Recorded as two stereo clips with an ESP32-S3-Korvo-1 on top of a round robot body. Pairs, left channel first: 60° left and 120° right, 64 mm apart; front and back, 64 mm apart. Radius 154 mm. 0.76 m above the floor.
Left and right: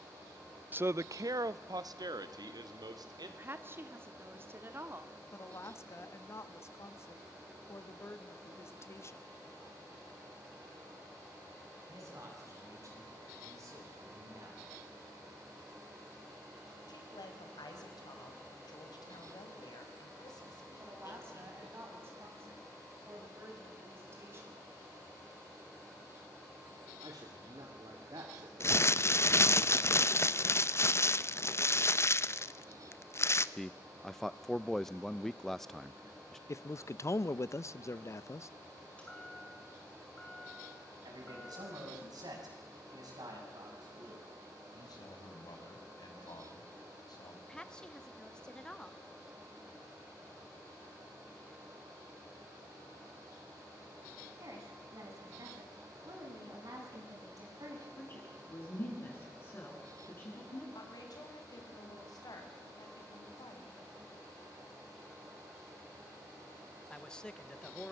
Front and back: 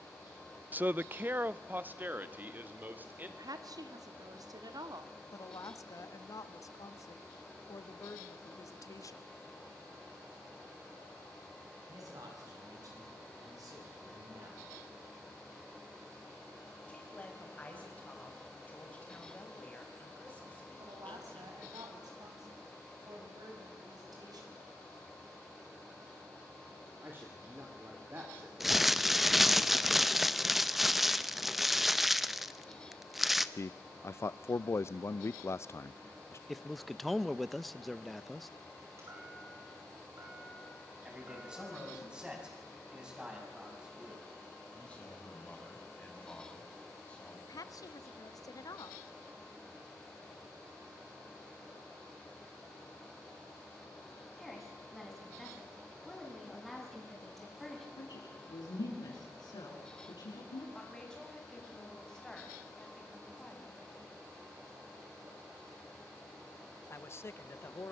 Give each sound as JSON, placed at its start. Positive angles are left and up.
{"t": 0.7, "sound": "a man speaking", "azimuth_deg": -150, "distance_m": 0.5}
{"t": 3.4, "sound": "a woman speaking", "azimuth_deg": -170, "distance_m": 2.0}
{"t": 5.3, "sound": "a woman speaking", "azimuth_deg": 20, "distance_m": 1.7}
{"t": 11.8, "sound": "a man speaking", "azimuth_deg": -155, "distance_m": 8.5}
{"t": 16.9, "sound": "a woman speaking", "azimuth_deg": 70, "distance_m": 5.0}
{"t": 20.8, "sound": "a woman speaking", "azimuth_deg": -170, "distance_m": 7.5}
{"t": 27.0, "sound": "a man speaking", "azimuth_deg": -125, "distance_m": 3.0}
{"t": 28.6, "sound": "crumpling", "azimuth_deg": 95, "distance_m": 1.0}
{"t": 33.6, "sound": "a man speaking", "azimuth_deg": -20, "distance_m": 0.6}
{"t": 36.5, "sound": "a man speaking", "azimuth_deg": 90, "distance_m": 0.7}
{"t": 39.0, "sound": "a chime", "azimuth_deg": 135, "distance_m": 7.0}
{"t": 41.0, "sound": "a man speaking", "azimuth_deg": -105, "distance_m": 8.5}
{"t": 44.7, "sound": "a man speaking", "azimuth_deg": 70, "distance_m": 6.0}
{"t": 47.5, "sound": "a woman speaking", "azimuth_deg": -15, "distance_m": 1.6}
{"t": 54.4, "sound": "a woman speaking", "azimuth_deg": -85, "distance_m": 7.5}
{"t": 58.0, "sound": "a woman speaking", "azimuth_deg": 5, "distance_m": 8.5}
{"t": 60.8, "sound": "a woman speaking", "azimuth_deg": 80, "distance_m": 5.5}
{"t": 66.9, "sound": "a man speaking", "azimuth_deg": -10, "distance_m": 1.1}